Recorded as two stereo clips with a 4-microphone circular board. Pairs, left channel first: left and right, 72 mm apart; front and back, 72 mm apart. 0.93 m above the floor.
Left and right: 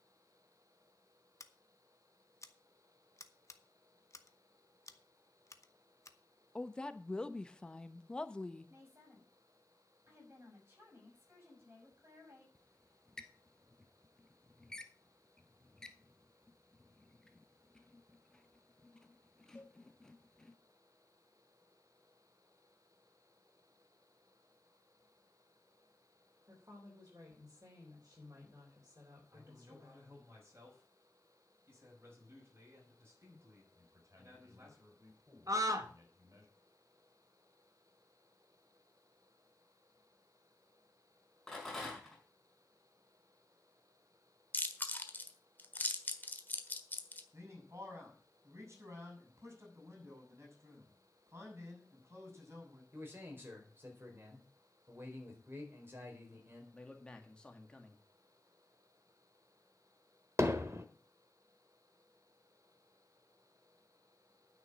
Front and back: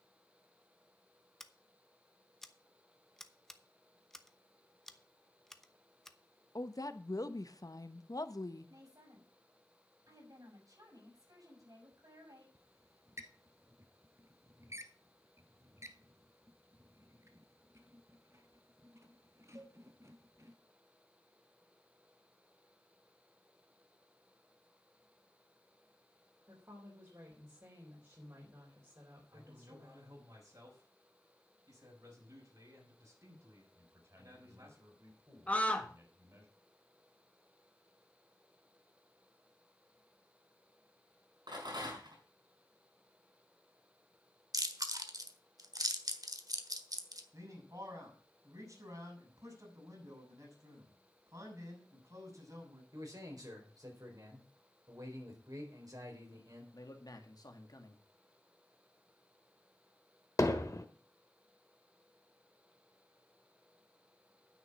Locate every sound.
1.4 s scissors: 80° left, 0.9 m
6.5 s a woman speaking: 15° left, 0.9 m
8.7 s a woman speaking: 145° right, 6.5 m
12.6 s a squeak: 165° left, 1.1 m
19.6 s a cowbell: 155° left, 2.5 m
26.5 s a woman speaking: 135° right, 4 m
29.3 s a man speaking: 145° right, 5.5 m
33.8 s a man speaking: 130° right, 5 m
35.5 s a scream: 70° right, 1.6 m
41.5 s a rattle: 175° left, 5.5 m
44.5 s chewing: 155° left, 1.3 m
47.3 s a man speaking: 140° right, 6.5 m
52.9 s a man speaking: 145° right, 4 m
56.7 s a man speaking: 15° left, 2 m
60.4 s hammering: 40° right, 1.4 m